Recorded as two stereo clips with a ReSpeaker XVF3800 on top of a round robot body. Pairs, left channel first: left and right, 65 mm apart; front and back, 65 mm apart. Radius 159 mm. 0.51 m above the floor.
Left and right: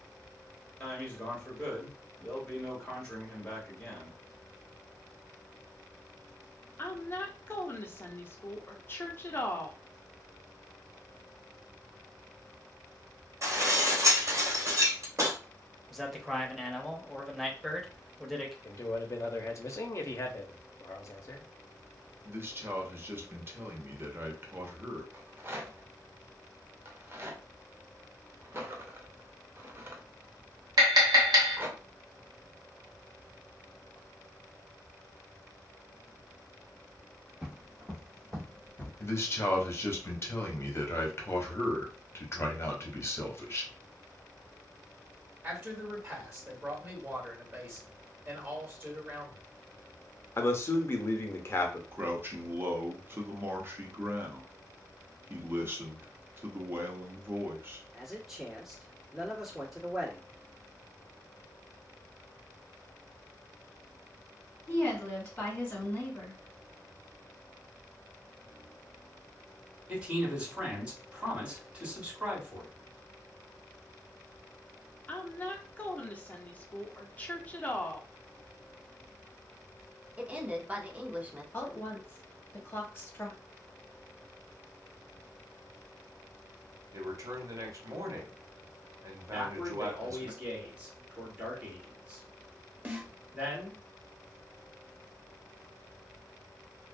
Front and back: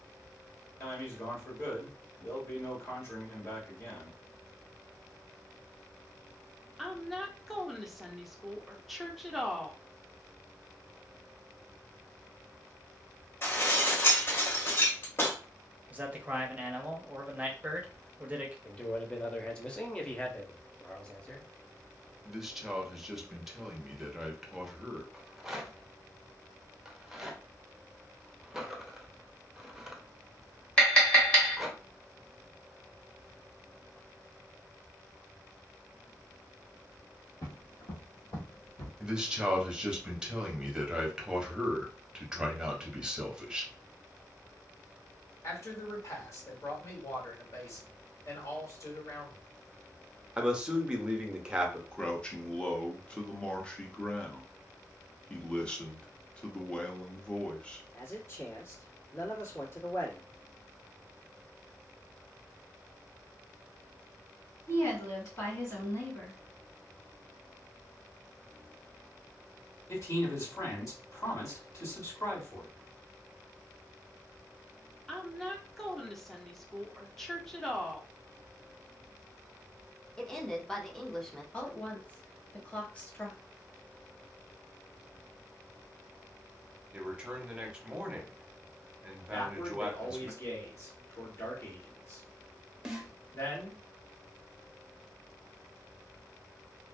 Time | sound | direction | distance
0.8 | a man speaking | 20° left | 1.8 m
6.8 | a woman speaking | 90° left | 0.9 m
13.4 | dishes clattering | 50° right | 1.3 m
15.9 | a man speaking | 175° left | 0.9 m
18.6 | a man speaking | 70° left | 0.9 m
22.2 | a man speaking | 100° right | 1.0 m
25.1 | a rattle | 105° right | 0.9 m
30.8 | tapping | 75° right | 1.0 m
37.4 | footsteps | 10° right | 1.3 m
39.0 | a man speaking | 110° left | 1.1 m
45.4 | a man speaking | 25° right | 1.9 m
50.4 | a man speaking | 110° left | 0.8 m
51.9 | a man speaking | 65° right | 1.0 m
57.9 | a man speaking | 5° right | 1.7 m
64.7 | a woman speaking | 30° left | 1.8 m
69.9 | a man speaking | 20° right | 2 m
75.1 | a woman speaking | 80° left | 1.0 m
80.2 | a woman speaking | 70° right | 1.0 m
81.5 | a woman speaking | 55° left | 1.3 m
86.9 | a man speaking | 105° right | 1.2 m
89.3 | a man speaking | 25° right | 1.9 m
92.8 | a snare drum | 120° right | 1.0 m